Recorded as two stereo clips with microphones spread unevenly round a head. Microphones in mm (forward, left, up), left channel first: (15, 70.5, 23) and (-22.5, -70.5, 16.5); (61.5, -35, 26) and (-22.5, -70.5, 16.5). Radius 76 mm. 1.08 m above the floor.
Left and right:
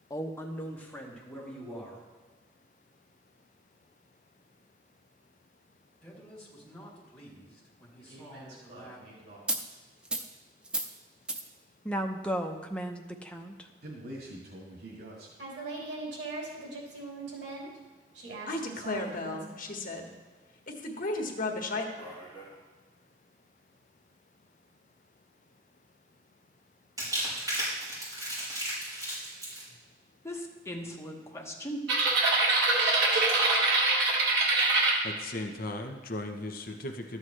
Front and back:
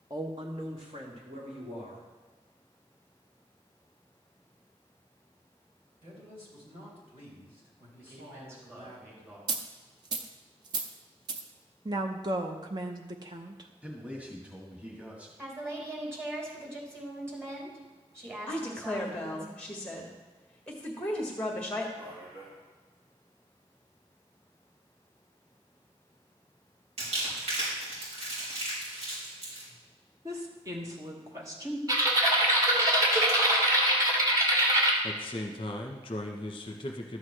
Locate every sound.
0.1 s a man speaking: 145° left, 0.7 m; by 2.0 s 160° left, 3 m
6.0 s a man speaking: 160° left, 4 m
8.0 s a man speaking: 95° right, 4 m
9.5 s a dropped coin: 170° left, 0.5 m
11.8 s a woman speaking: 160° left, 0.7 m
13.8 s a man speaking: 80° right, 1.8 m
15.4 s a woman speaking: 95° right, 4.5 m
18.5 s a woman speaking: 105° left, 1.5 m
22.0 s a man speaking: 165° right, 2 m
27.0 s crumpling: 170° right, 5.5 m
30.2 s a woman speaking: 145° left, 1.3 m
31.9 s typing on a keyboard: 105° right, 2.5 m
35.0 s a man speaking: 60° left, 0.9 m